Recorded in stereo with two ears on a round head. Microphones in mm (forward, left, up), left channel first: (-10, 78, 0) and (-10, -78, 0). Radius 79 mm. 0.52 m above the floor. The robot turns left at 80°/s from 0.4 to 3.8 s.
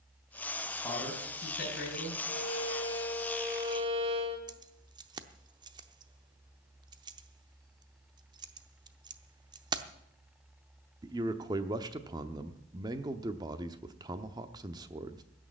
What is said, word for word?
Hard, you said drinking? The Iroquois rushed upon them, mangled their bodies with tomahawks and swords,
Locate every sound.
0.8 s a man speaking: 170° left, 4.5 m; by 2.2 s 60° left, 4.5 m
2.3 s a violin: 80° left, 1.4 m; by 4.4 s 45° right, 1.4 m
4.5 s keys jangling: 25° right (ahead or behind), 0.7 m
11.0 s a man speaking: 25° right (ahead or behind), 0.8 m